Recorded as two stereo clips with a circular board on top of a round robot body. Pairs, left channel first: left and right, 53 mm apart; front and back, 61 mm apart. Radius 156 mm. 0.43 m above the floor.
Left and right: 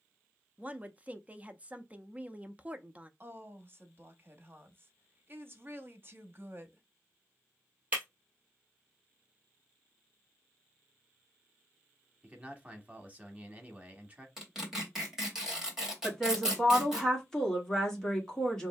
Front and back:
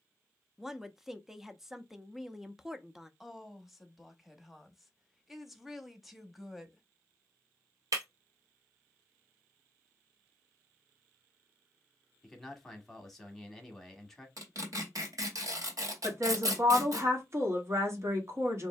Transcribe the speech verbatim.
One would think they had something really important on. Oh, said Blockhead Hans. It is really too good. He could not find fault with Sonia in any way and tried. But there's a bottle half full of raspberry cordial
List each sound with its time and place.
0.6 s a woman speaking: 100° right, 0.8 m
3.2 s a woman speaking: 95° right, 1.2 m
7.9 s breaking glass: 150° right, 1.6 m
12.2 s a man speaking: 80° right, 1.5 m
14.4 s tearing paper: 170° right, 2.5 m
16.0 s a woman speaking: 165° left, 1.9 m